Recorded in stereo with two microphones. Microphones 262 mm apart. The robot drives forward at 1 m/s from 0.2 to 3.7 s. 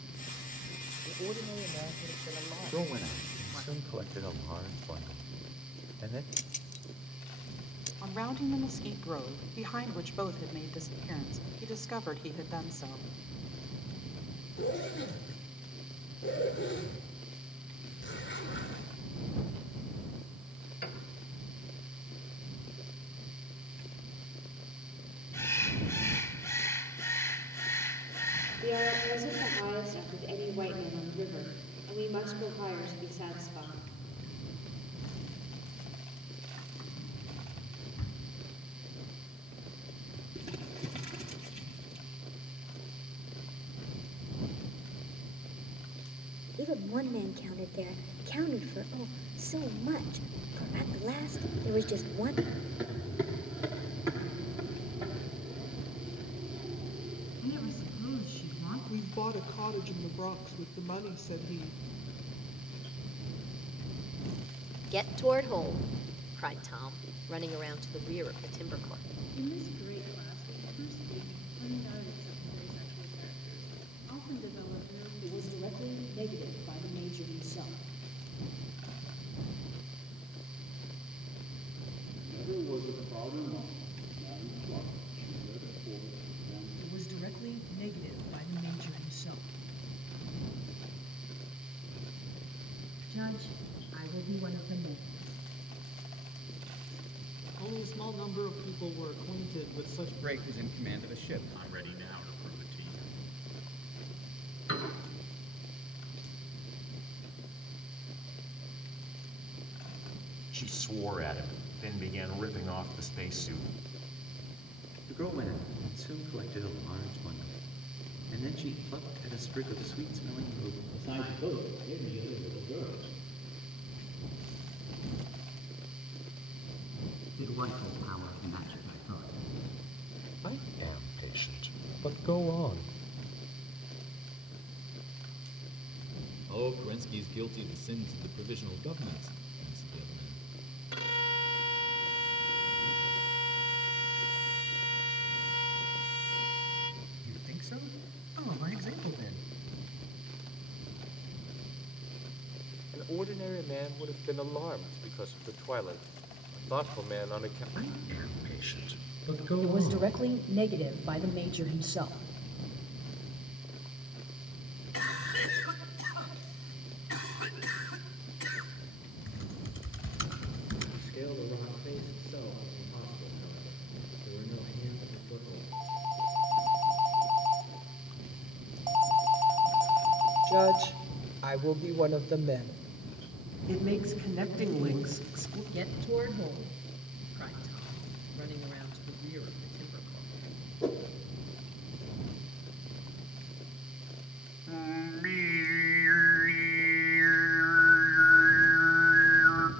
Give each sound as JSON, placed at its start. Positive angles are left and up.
{"t": 1.1, "sound": "a man speaking", "side_deg": -20, "distance_m": 0.9}
{"t": 2.6, "sound": "a man speaking", "side_deg": -10, "distance_m": 1.5}
{"t": 6.3, "sound": "keys jangling", "side_deg": 30, "distance_m": 0.5}
{"t": 8.0, "sound": "a woman speaking", "side_deg": 0, "distance_m": 1.2}
{"t": 14.6, "sound": "a zipper", "side_deg": 45, "distance_m": 1.5}
{"t": 20.8, "sound": "a piano", "side_deg": 35, "distance_m": 1.9}
{"t": 25.3, "sound": "a bird", "side_deg": 10, "distance_m": 0.5}
{"t": 28.6, "sound": "a woman speaking", "side_deg": -25, "distance_m": 9.0}
{"t": 33.8, "sound": "a drawer", "side_deg": 80, "distance_m": 1.1}
{"t": 40.4, "sound": "crumpling", "side_deg": -25, "distance_m": 5.5}
{"t": 46.6, "sound": "a woman speaking", "side_deg": -35, "distance_m": 1.1}
{"t": 51.3, "sound": "running footsteps", "side_deg": 5, "distance_m": 8.5}
{"t": 57.4, "sound": "a woman speaking", "side_deg": 65, "distance_m": 4.5}
{"t": 58.9, "sound": "a woman speaking", "side_deg": 25, "distance_m": 1.3}
{"t": 64.9, "sound": "a woman speaking", "side_deg": 0, "distance_m": 0.9}
{"t": 69.3, "sound": "a woman speaking", "side_deg": 15, "distance_m": 5.5}
{"t": 75.2, "sound": "a woman speaking", "side_deg": 10, "distance_m": 8.0}
{"t": 82.2, "sound": "a man speaking", "side_deg": -25, "distance_m": 8.0}
{"t": 86.8, "sound": "a woman speaking", "side_deg": 50, "distance_m": 1.7}
{"t": 93.1, "sound": "a woman speaking", "side_deg": -60, "distance_m": 1.7}
{"t": 97.6, "sound": "a man speaking", "side_deg": 20, "distance_m": 1.5}
{"t": 100.2, "sound": "a man speaking", "side_deg": -50, "distance_m": 1.5}
{"t": 101.5, "sound": "a man speaking", "side_deg": -50, "distance_m": 3.0}
{"t": 104.7, "sound": "a piano", "side_deg": 50, "distance_m": 4.0}
{"t": 110.5, "sound": "a man speaking", "side_deg": 0, "distance_m": 2.5}
{"t": 115.1, "sound": "a man speaking", "side_deg": 0, "distance_m": 6.0}
{"t": 120.8, "sound": "a man speaking", "side_deg": -5, "distance_m": 8.5}
{"t": 127.4, "sound": "a man speaking", "side_deg": 60, "distance_m": 5.0}
{"t": 130.4, "sound": "a man speaking", "side_deg": 20, "distance_m": 0.8}
{"t": 136.5, "sound": "a man speaking", "side_deg": -30, "distance_m": 1.6}
{"t": 140.9, "sound": "a violin", "side_deg": -70, "distance_m": 0.8}
{"t": 147.2, "sound": "a man speaking", "side_deg": -55, "distance_m": 1.3}
{"t": 152.9, "sound": "a man speaking", "side_deg": 5, "distance_m": 1.2}
{"t": 157.8, "sound": "a man speaking", "side_deg": 45, "distance_m": 4.0}
{"t": 159.6, "sound": "a woman speaking", "side_deg": -15, "distance_m": 1.3}
{"t": 164.9, "sound": "a cough", "side_deg": 55, "distance_m": 1.5}
{"t": 169.3, "sound": "typing on a keyboard", "side_deg": 50, "distance_m": 3.0}
{"t": 170.9, "sound": "a man speaking", "side_deg": 35, "distance_m": 5.5}
{"t": 175.7, "sound": "a phone ringing", "side_deg": -25, "distance_m": 1.1}
{"t": 180.5, "sound": "a woman speaking", "side_deg": -40, "distance_m": 1.1}
{"t": 183.7, "sound": "a man speaking", "side_deg": -30, "distance_m": 3.0}
{"t": 185.7, "sound": "a woman speaking", "side_deg": -50, "distance_m": 1.8}
{"t": 190.8, "sound": "a whoosh", "side_deg": 0, "distance_m": 2.5}
{"t": 194.7, "sound": "singing", "side_deg": 0, "distance_m": 1.5}